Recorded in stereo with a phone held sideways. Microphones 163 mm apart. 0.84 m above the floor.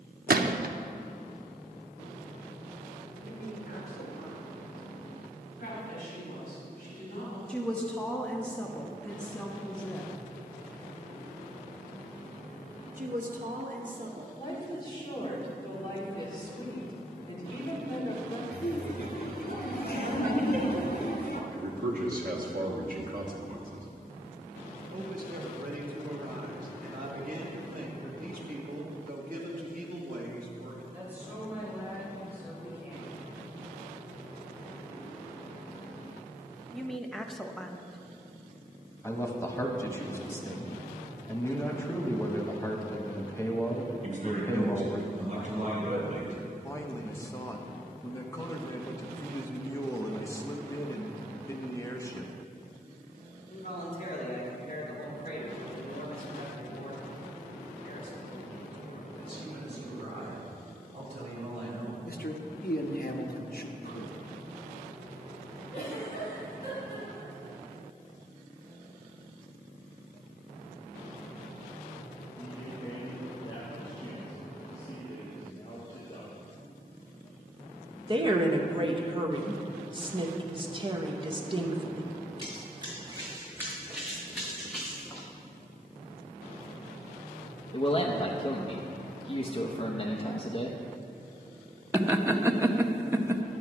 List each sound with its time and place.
0.3 s a gunshot: 65° right (ahead or behind), 0.5 m
3.2 s a woman speaking: 60° left (ahead or behind), 2.5 m
5.6 s a woman speaking: 65° left (ahead or behind), 2.5 m
7.5 s a woman speaking: 5° left (ahead or behind), 0.9 m
13.0 s a woman speaking: 55° right (ahead or behind), 1.3 m
14.4 s a woman speaking: 30° left (ahead or behind), 2.5 m
18.5 s laughter: 70° left (ahead or behind), 1.6 m
21.5 s a man speaking: 60° right (ahead or behind), 1.5 m
24.9 s a man speaking: 60° right (ahead or behind), 1.7 m
30.9 s a woman speaking: 10° right (ahead or behind), 3.5 m
36.7 s a woman speaking: 5° left (ahead or behind), 0.6 m
39.0 s a man speaking: 15° left (ahead or behind), 1.1 m
44.0 s a man speaking: 50° right (ahead or behind), 4 m
46.6 s a man speaking: 20° left (ahead or behind), 0.8 m
53.5 s a man speaking: 50° left (ahead or behind), 2.5 m
59.2 s a man speaking: 40° right (ahead or behind), 3.5 m
62.0 s a man speaking: 70° left (ahead or behind), 0.8 m
65.7 s a giggle: 45° left (ahead or behind), 4 m
72.4 s a man speaking: 30° left (ahead or behind), 1.5 m
78.1 s a woman speaking: 30° right (ahead or behind), 0.8 m
82.4 s running footsteps: 35° right (ahead or behind), 2.5 m; by 85.3 s 10° left (ahead or behind), 3.5 m
87.7 s a man speaking: 35° left (ahead or behind), 0.7 m
91.9 s laughter: 15° right (ahead or behind), 0.6 m